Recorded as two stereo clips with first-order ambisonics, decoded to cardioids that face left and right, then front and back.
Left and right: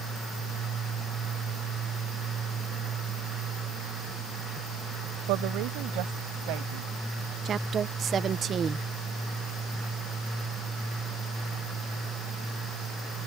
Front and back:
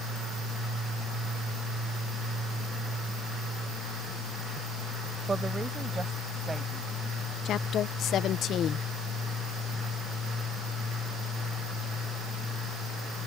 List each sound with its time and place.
5.3 s a woman speaking: 105° right; by 6.9 s 100° right
7.5 s a woman speaking: 35° right